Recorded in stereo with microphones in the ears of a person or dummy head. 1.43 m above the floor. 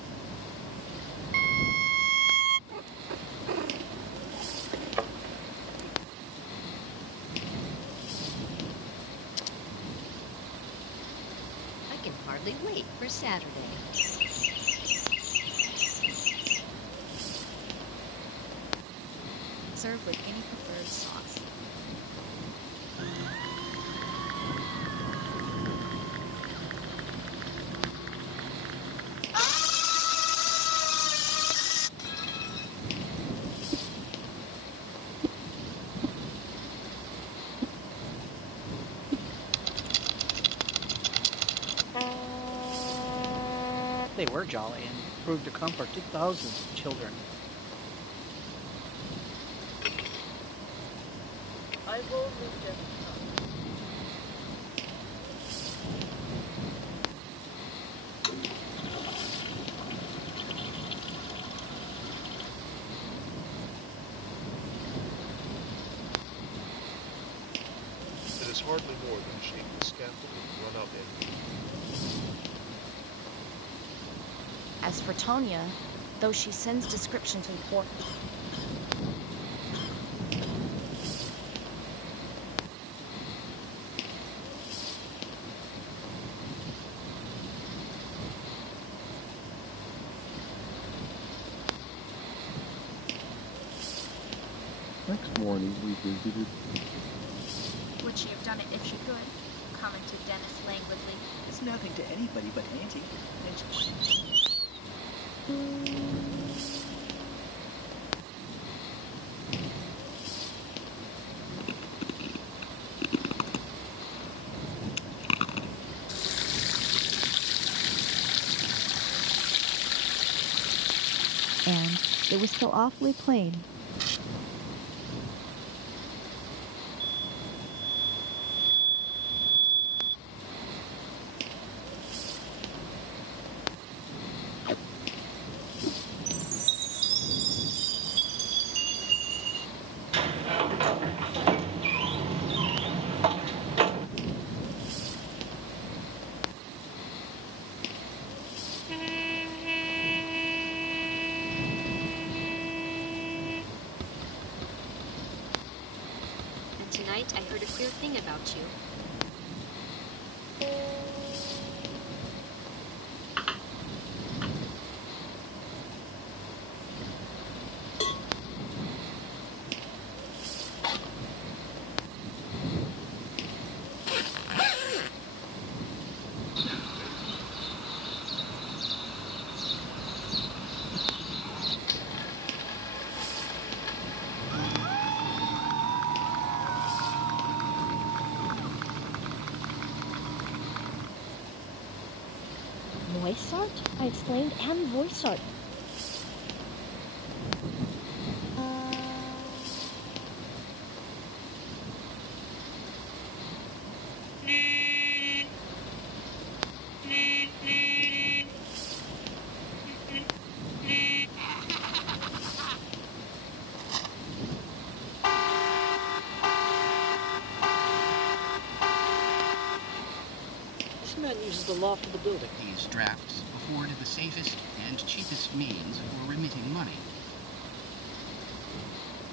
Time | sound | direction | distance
1.3 | a violin | 40° right (ahead or behind) | ?
2.7 | a cat meowing | 45° right (ahead or behind) | ?
5.0 | a thud | 15° right (ahead or behind) | ?
9.4 | scissors | 35° left (ahead or behind) | ?
11.9 | a woman speaking | 55° left (ahead or behind) | ?
13.9 | laughter | 45° left (ahead or behind) | ?
19.8 | a woman speaking | 65° right (ahead or behind) | ?
23.0 | a clap | 70° right (ahead or behind) | ?
29.3 | a scream | 80° left | ?
32.0 | dishes clattering | 15° left (ahead or behind) | ?
33.7 | a whoosh | 25° right (ahead or behind) | ?
39.5 | typing on a keyboard | 70° right (ahead or behind) | ?
41.9 | a trumpet | 15° left (ahead or behind) | ?
44.2 | a man speaking | 5° right (ahead or behind) | ?
49.8 | cutlery clinking | 40° left (ahead or behind) | ?
51.9 | a woman speaking | 10° left (ahead or behind) | ?
58.2 | a toilet flushing | 25° left (ahead or behind) | ?
68.4 | a man speaking | 55° right (ahead or behind) | ?
74.8 | a woman speaking | 55° right (ahead or behind) | ?
76.8 | a cough | 65° left (ahead or behind) | ?
95.1 | a man speaking | 15° left (ahead or behind) | ?
98.0 | a woman speaking | 75° left (ahead or behind) | ?
101.5 | a man speaking | 45° left (ahead or behind) | ?
103.7 | a siren | 30° right (ahead or behind) | ?
105.5 | a piano | 15° left (ahead or behind) | ?
111.6 | chewing | 25° left (ahead or behind) | ?
116.1 | a running tap | 50° left (ahead or behind) | ?
121.7 | a woman speaking | 65° right (ahead or behind) | ?
124.0 | tearing paper | 70° right (ahead or behind) | ?
127.0 | an explosion | 20° right (ahead or behind) | ?
134.7 | tape being pulled | 40° left (ahead or behind) | ?
136.3 | a chime | 30° right (ahead or behind) | ?
140.1 | a sliding door | 30° right (ahead or behind) | ?
148.9 | a trumpet | 5° right (ahead or behind) | ?
154.0 | tapping | 45° right (ahead or behind) | ?
156.8 | a woman speaking | 70° right (ahead or behind) | ?
160.6 | a piano | 30° right (ahead or behind) | ?
163.4 | a cupboard door | 10° right (ahead or behind) | ?
168.0 | a cowbell | 30° left (ahead or behind) | ?
170.8 | tearing paper | 15° left (ahead or behind) | ?
174.1 | a zipper | 35° left (ahead or behind) | ?
176.6 | a bird | 5° right (ahead or behind) | ?
181.9 | a blender | 15° left (ahead or behind) | ?
184.5 | a clap | 75° right (ahead or behind) | ?
193.1 | a woman speaking | 20° left (ahead or behind) | ?
198.6 | a guitar | 15° left (ahead or behind) | ?
204.4 | a car horn | 5° left (ahead or behind) | ?
211.4 | laughter | 80° right | ?
213.8 | cutlery clinking | 85° right | ?
215.2 | a buzzer | 65° left (ahead or behind) | ?
221.0 | a man speaking | 30° right (ahead or behind) | ?
222.6 | a man speaking | 75° right (ahead or behind) | ?